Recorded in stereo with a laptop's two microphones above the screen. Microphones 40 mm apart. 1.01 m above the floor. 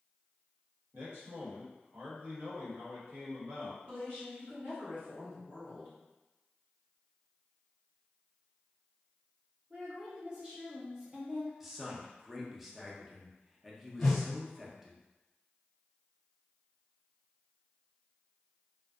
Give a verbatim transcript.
Next moment, hardly knowing how it came about. Revelation, you can never reform the world. We're going to Missus Sherwin's, and then... Sight greatly staggered him, and he was so affected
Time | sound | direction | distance
0.9 | a man speaking | 55° right (ahead or behind) | 1.2 m
3.9 | a woman speaking | 50° right (ahead or behind) | 1.1 m
9.7 | a woman speaking | 20° right (ahead or behind) | 0.6 m
11.6 | a man speaking | 5° right (ahead or behind) | 0.7 m
14.0 | a whoosh | 25° left (ahead or behind) | 0.6 m